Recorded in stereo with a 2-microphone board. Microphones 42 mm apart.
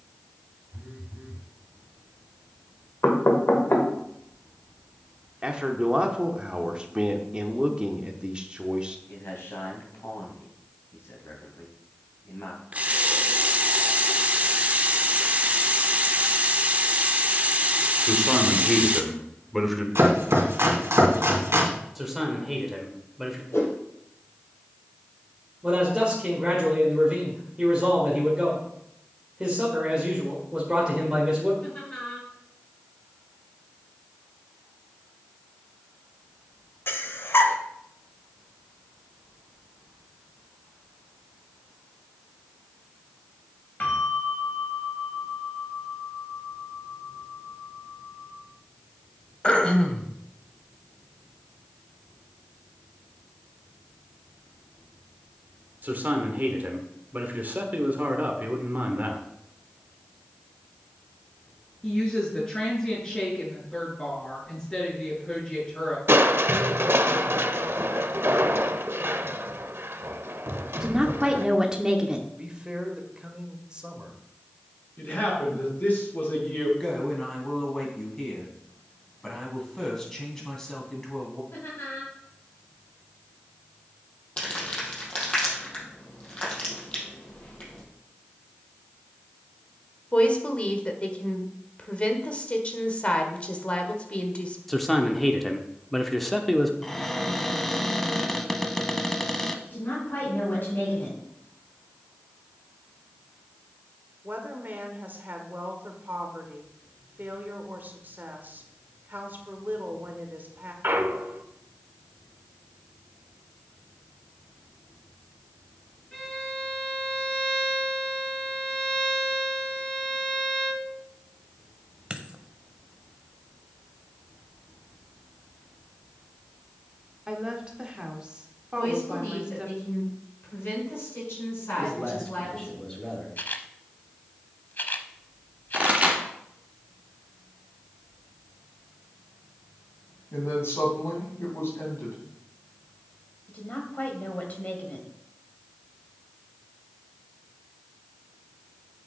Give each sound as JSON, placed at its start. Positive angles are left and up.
{"t": 0.7, "sound": "a phone buzzing", "side_deg": -45, "distance_m": 2.0}
{"t": 3.0, "sound": "knocking", "side_deg": 60, "distance_m": 1.5}
{"t": 5.4, "sound": "a man speaking", "side_deg": -25, "distance_m": 1.0}
{"t": 9.1, "sound": "a man speaking", "side_deg": 70, "distance_m": 3.0}
{"t": 12.7, "sound": "a running tap", "side_deg": -35, "distance_m": 0.8}
{"t": 18.0, "sound": "a man speaking", "side_deg": 0, "distance_m": 1.5}
{"t": 19.9, "sound": "chopping", "side_deg": -85, "distance_m": 2.5}
{"t": 21.9, "sound": "a man speaking", "side_deg": -5, "distance_m": 2.0}
{"t": 23.5, "sound": "a whoosh", "side_deg": 80, "distance_m": 5.5}
{"t": 25.6, "sound": "a man speaking", "side_deg": -20, "distance_m": 2.0}
{"t": 31.6, "sound": "laughter", "side_deg": 35, "distance_m": 4.5}
{"t": 36.9, "sound": "breathing", "side_deg": 65, "distance_m": 0.9}
{"t": 43.8, "sound": "a bell", "side_deg": 50, "distance_m": 3.0}
{"t": 49.4, "sound": "throat clearing", "side_deg": 25, "distance_m": 1.2}
{"t": 55.8, "sound": "a man speaking", "side_deg": -45, "distance_m": 1.3}
{"t": 61.8, "sound": "a woman speaking", "side_deg": 30, "distance_m": 5.0}
{"t": 66.1, "sound": "crushing", "side_deg": -70, "distance_m": 0.6}
{"t": 70.8, "sound": "a woman speaking", "side_deg": -20, "distance_m": 0.9}
{"t": 72.4, "sound": "a man speaking", "side_deg": -20, "distance_m": 1.7}
{"t": 75.0, "sound": "a man speaking", "side_deg": 50, "distance_m": 4.5}
{"t": 76.8, "sound": "a man speaking", "side_deg": 15, "distance_m": 3.0}
{"t": 81.5, "sound": "laughter", "side_deg": 70, "distance_m": 2.5}
{"t": 84.4, "sound": "crumpling", "side_deg": 30, "distance_m": 3.5}
{"t": 90.1, "sound": "a woman speaking", "side_deg": 30, "distance_m": 1.4}
{"t": 94.7, "sound": "a man speaking", "side_deg": 5, "distance_m": 0.7}
{"t": 96.8, "sound": "a cupboard door", "side_deg": 5, "distance_m": 1.0}
{"t": 99.7, "sound": "a woman speaking", "side_deg": 55, "distance_m": 5.0}
{"t": 104.2, "sound": "a woman speaking", "side_deg": -50, "distance_m": 1.6}
{"t": 110.8, "sound": "a clunk", "side_deg": -55, "distance_m": 0.7}
{"t": 116.1, "sound": "a violin", "side_deg": 20, "distance_m": 4.0}
{"t": 122.1, "sound": "a dropped coin", "side_deg": -25, "distance_m": 1.0}
{"t": 127.3, "sound": "a woman speaking", "side_deg": -25, "distance_m": 1.4}
{"t": 128.8, "sound": "a woman speaking", "side_deg": 70, "distance_m": 6.0}
{"t": 131.8, "sound": "a man speaking", "side_deg": 20, "distance_m": 5.0}
{"t": 133.4, "sound": "a camera shutter", "side_deg": 50, "distance_m": 0.7}
{"t": 135.7, "sound": "a pop", "side_deg": -30, "distance_m": 2.5}
{"t": 140.3, "sound": "a woman speaking", "side_deg": 75, "distance_m": 3.5}
{"t": 143.5, "sound": "a woman speaking", "side_deg": 40, "distance_m": 1.9}